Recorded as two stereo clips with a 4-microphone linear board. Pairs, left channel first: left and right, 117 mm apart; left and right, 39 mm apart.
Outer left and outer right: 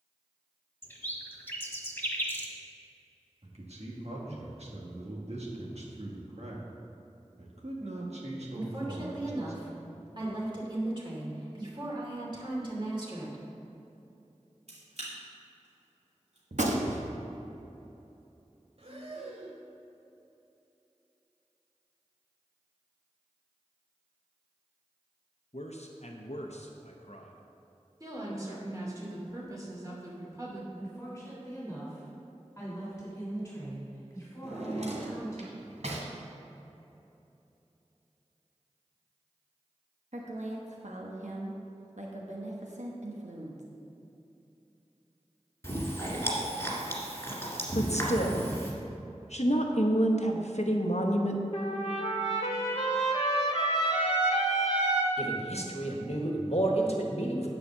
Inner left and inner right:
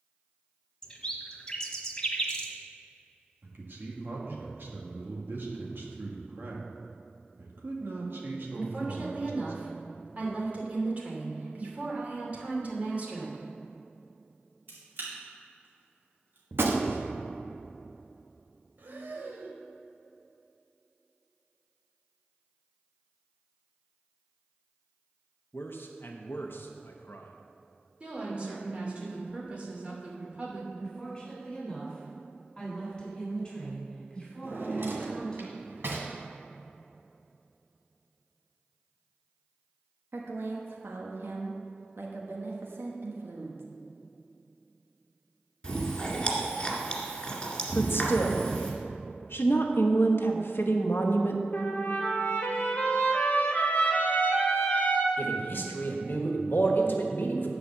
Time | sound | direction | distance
0.8 | a bird | 15° left (ahead or behind) | 1.4 m
3.4 | a man speaking | 65° right (ahead or behind) | 1.8 m
8.5 | a woman speaking | 45° right (ahead or behind) | 2.5 m
14.7 | a camera shutter | 65° right (ahead or behind) | 2.5 m
16.5 | a gunshot | 80° right | 1.0 m
18.8 | breathing | 55° right (ahead or behind) | 1.6 m
25.5 | a man speaking | 65° left (ahead or behind) | 0.7 m
28.0 | a woman speaking | 30° right (ahead or behind) | 2.5 m
30.8 | a woman speaking | 15° left (ahead or behind) | 3 m
34.4 | a drawer | 70° right (ahead or behind) | 1.9 m
40.1 | a woman speaking | 75° right (ahead or behind) | 1.1 m
45.6 | chewing | 20° left (ahead or behind) | 1.9 m
47.7 | a woman speaking | 70° left (ahead or behind) | 0.9 m
51.5 | a trumpet | 50° left (ahead or behind) | 1.4 m
55.2 | a man speaking | 60° left (ahead or behind) | 1.3 m